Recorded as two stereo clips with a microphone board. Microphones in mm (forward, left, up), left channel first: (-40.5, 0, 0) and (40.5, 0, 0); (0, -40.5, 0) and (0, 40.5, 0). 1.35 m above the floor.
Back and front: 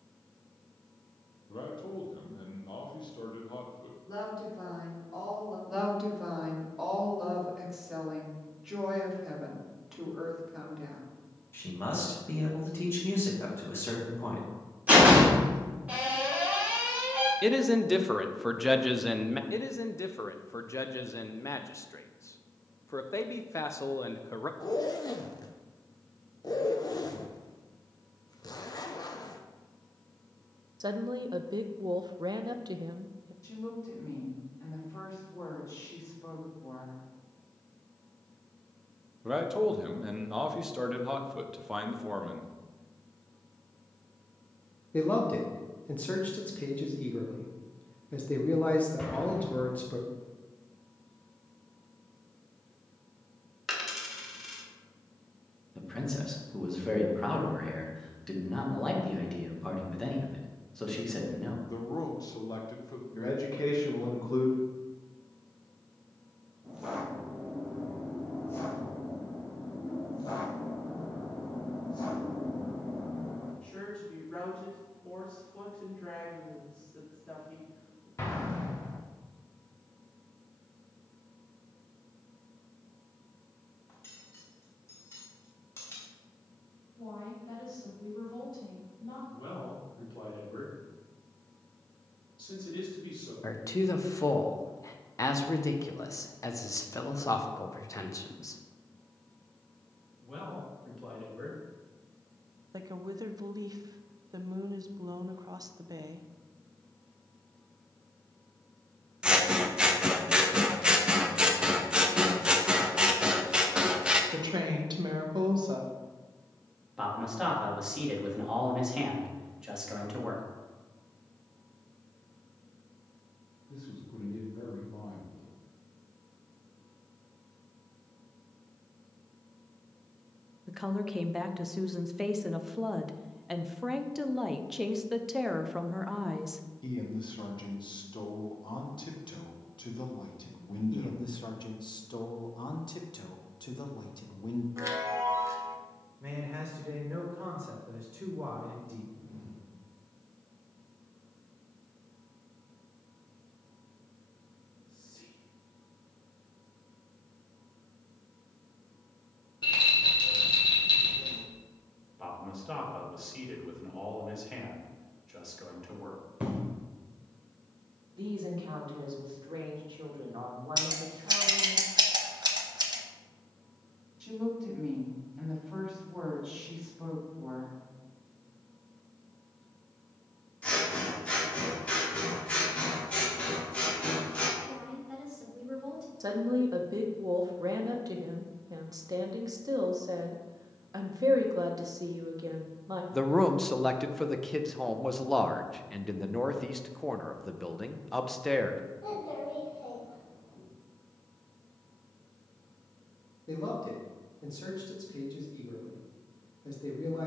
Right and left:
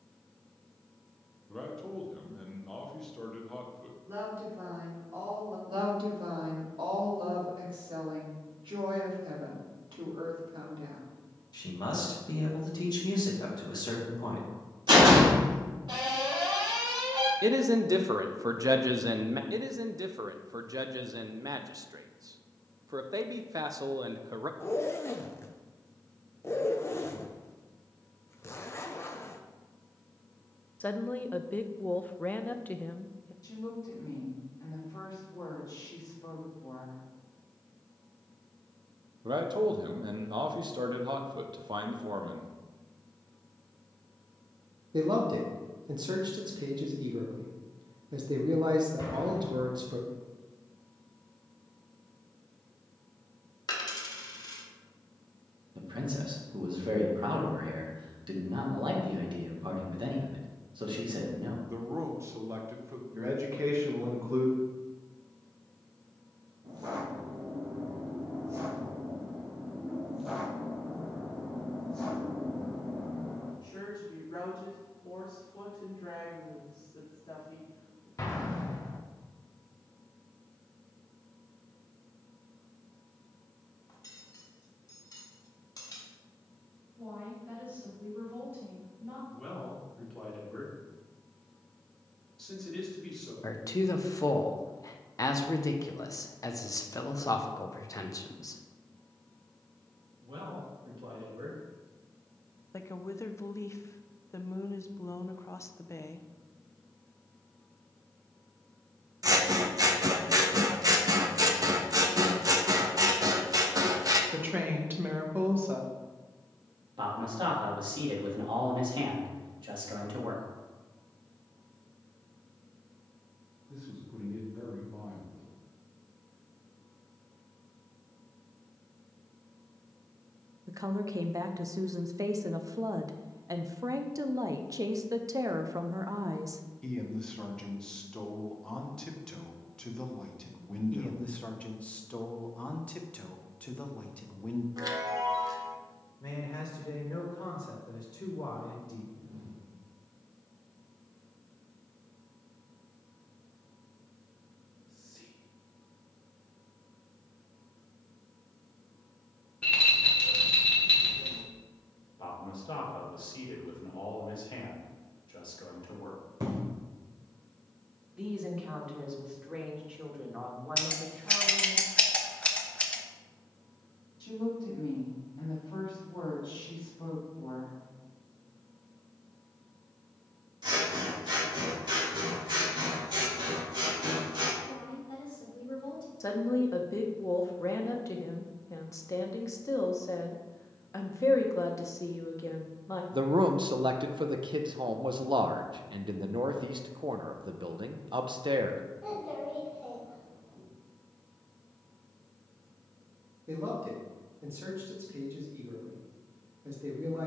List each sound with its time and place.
1.5 s a man speaking: 175° right, 1.0 m
4.1 s a woman speaking: 150° left, 3.5 m
5.7 s a woman speaking: 85° left, 2 m
11.5 s a man speaking: 120° right, 1.9 m
14.9 s a door slam: 70° left, 3 m
17.4 s a man speaking: 90° left, 0.6 m
19.5 s a man speaking: 130° left, 0.5 m
24.6 s a zipper: 145° right, 0.6 m
30.8 s a woman speaking: 25° right, 0.5 m
33.4 s a woman speaking: 130° right, 2 m
39.2 s a man speaking: 85° left, 0.8 m
44.9 s a man speaking: 110° left, 0.9 m
49.0 s an explosion: 105° right, 3.5 m
53.7 s a dropped coin: 85° right, 1.7 m
55.8 s a man speaking: 95° left, 1.6 m
61.7 s a man speaking: 140° left, 1.0 m
63.1 s a man speaking: 140° left, 1.5 m
66.6 s footsteps: 75° left, 2.5 m; by 73.5 s 165° right, 5 m
73.6 s a woman speaking: 105° right, 4 m
78.2 s an explosion: 130° right, 1.8 m
83.9 s cutlery clinking: 125° right, 1.9 m
87.0 s a woman speaking: 155° left, 3.5 m
89.3 s a man speaking: 175° right, 3 m
93.4 s a man speaking: 135° right, 0.8 m
100.2 s a man speaking: 95° left, 3 m
102.7 s a woman speaking: 40° right, 0.6 m
109.2 s scissors: 75° left, 0.7 m
114.3 s a woman speaking: 25° left, 1.2 m
117.0 s a man speaking: 85° left, 1.9 m
123.7 s a man speaking: 175° left, 1.3 m
130.7 s a woman speaking: 85° left, 0.6 m
136.8 s a man speaking: 170° right, 1.3 m
140.9 s a man speaking: 165° right, 1.0 m
144.8 s a chime: 55° left, 0.9 m
146.2 s a man speaking: 65° right, 1.5 m
149.1 s breathing: 125° left, 2.5 m
154.9 s whispering: straight behind, 0.7 m
159.6 s a rattle: 165° right, 1.4 m
162.2 s a man speaking: 90° right, 2.0 m
166.4 s an explosion: 70° left, 1.6 m
168.2 s a woman speaking: 15° left, 1.6 m
170.8 s scissors: 15° right, 0.8 m
174.2 s a woman speaking: 90° right, 2.5 m
180.6 s scissors: 110° left, 2 m
184.7 s a woman speaking: 90° right, 1.9 m
186.2 s a woman speaking: 40° right, 1.0 m
193.1 s a man speaking: 95° left, 0.6 m
199.0 s a child speaking: straight behind, 3 m
203.5 s a man speaking: 145° left, 2 m